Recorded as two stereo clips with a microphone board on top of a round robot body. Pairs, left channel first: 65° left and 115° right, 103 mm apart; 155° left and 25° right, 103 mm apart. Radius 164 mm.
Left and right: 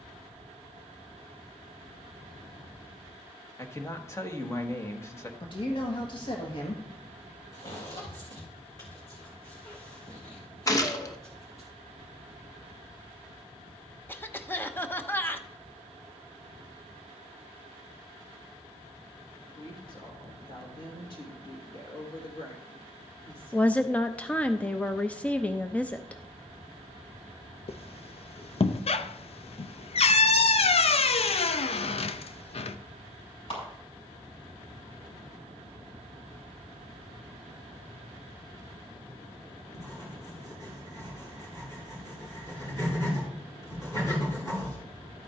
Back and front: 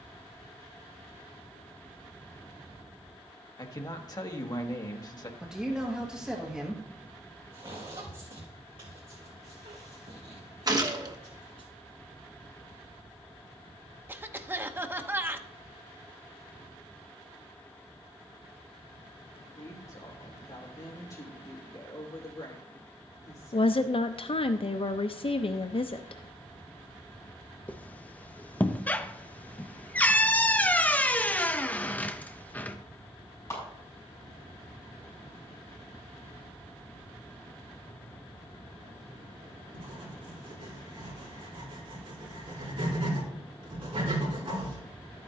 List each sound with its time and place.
3.6 s a man speaking: 120° left, 1.4 m
5.4 s a man speaking: 55° left, 1.4 m
7.5 s footsteps: 30° left, 3.5 m; by 11.7 s 20° right, 4.5 m
10.7 s a gunshot: 20° left, 1.4 m
14.1 s a cough: 20° left, 1.0 m
19.5 s a woman speaking: 105° left, 4 m
23.5 s a woman speaking: 145° left, 0.6 m
27.7 s a squeak: 80° left, 0.6 m
33.5 s a clap: 95° left, 6 m
39.7 s writing: 5° left, 5 m